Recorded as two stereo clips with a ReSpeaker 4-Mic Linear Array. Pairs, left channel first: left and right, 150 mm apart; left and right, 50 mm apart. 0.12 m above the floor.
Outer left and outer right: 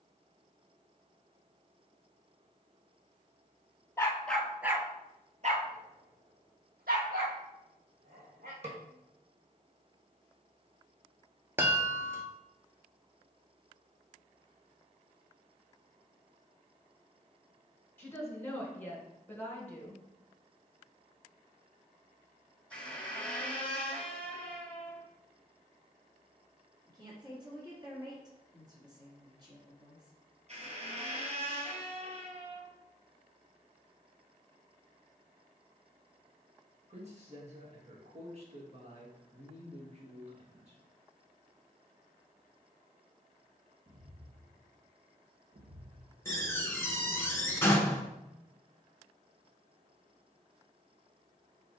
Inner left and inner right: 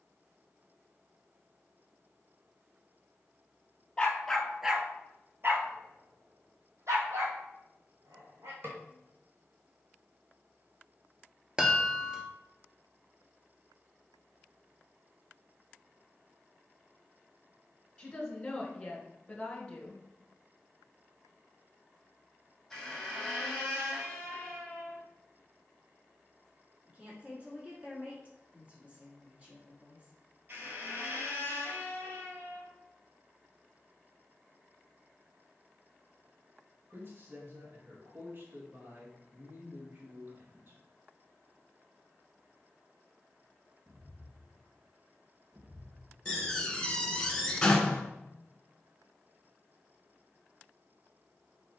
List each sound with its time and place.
4.0 s a dog barking: 20° left (ahead or behind), 0.8 m; by 8.5 s 80° right, 2.5 m
8.6 s a snare drum: 45° right (ahead or behind), 1.3 m
11.6 s a chime: 15° right (ahead or behind), 0.8 m
18.0 s a woman speaking: 15° left (ahead or behind), 1.2 m
22.7 s a squeak: 5° left (ahead or behind), 2 m
26.9 s a woman speaking: 30° right (ahead or behind), 1.8 m
30.5 s a squeak: 45° right (ahead or behind), 1.3 m
36.9 s a man speaking: 50° right (ahead or behind), 2 m
43.9 s footsteps: 40° right (ahead or behind), 1.0 m; by 46.1 s 55° right (ahead or behind), 0.8 m
46.2 s a door slam: 15° left (ahead or behind), 0.8 m